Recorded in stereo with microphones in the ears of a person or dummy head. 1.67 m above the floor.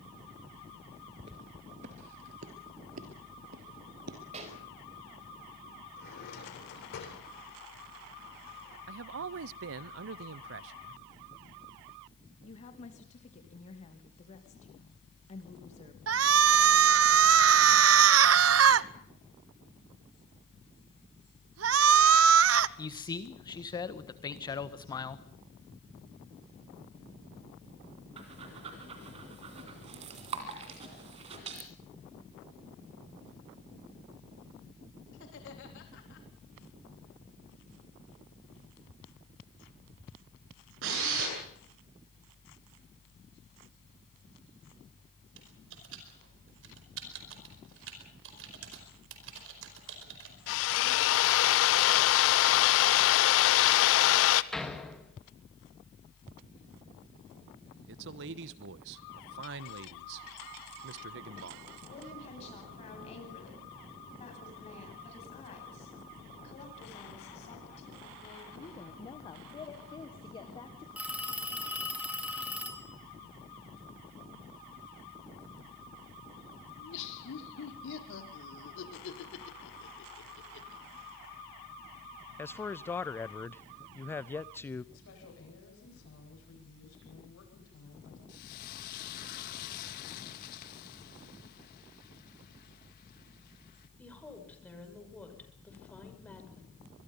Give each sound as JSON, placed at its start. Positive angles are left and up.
{"t": 1.2, "sound": "footsteps", "side_deg": -20, "distance_m": 1.8}
{"t": 4.3, "sound": "a pop", "side_deg": -40, "distance_m": 5.0}
{"t": 6.0, "sound": "a drawer", "side_deg": 50, "distance_m": 3.5}
{"t": 8.9, "sound": "a man speaking", "side_deg": -70, "distance_m": 0.6}
{"t": 12.4, "sound": "a woman speaking", "side_deg": 30, "distance_m": 3.0}
{"t": 16.1, "sound": "a shout", "side_deg": -80, "distance_m": 0.9}
{"t": 22.8, "sound": "a man speaking", "side_deg": 20, "distance_m": 1.5}
{"t": 28.2, "sound": "breathing", "side_deg": -35, "distance_m": 2.5}
{"t": 35.1, "sound": "laughter", "side_deg": 65, "distance_m": 3.5}
{"t": 40.8, "sound": "a drill", "side_deg": -80, "distance_m": 9.5}
{"t": 45.4, "sound": "typing on a keyboard", "side_deg": -80, "distance_m": 5.0}
{"t": 50.5, "sound": "a drill", "side_deg": 80, "distance_m": 0.8}
{"t": 54.5, "sound": "a door slam", "side_deg": 0, "distance_m": 2.0}
{"t": 57.9, "sound": "a man speaking", "side_deg": -70, "distance_m": 1.2}
{"t": 61.9, "sound": "a woman speaking", "side_deg": 40, "distance_m": 9.5}
{"t": 68.5, "sound": "a woman speaking", "side_deg": 20, "distance_m": 1.5}
{"t": 71.0, "sound": "a phone ringing", "side_deg": -5, "distance_m": 2.0}
{"t": 76.8, "sound": "laughter", "side_deg": 75, "distance_m": 3.5}
{"t": 82.4, "sound": "a man speaking", "side_deg": 10, "distance_m": 0.6}
{"t": 84.9, "sound": "a woman speaking", "side_deg": 75, "distance_m": 9.5}
{"t": 88.3, "sound": "frying", "side_deg": 55, "distance_m": 1.4}
{"t": 94.0, "sound": "a woman speaking", "side_deg": 10, "distance_m": 6.0}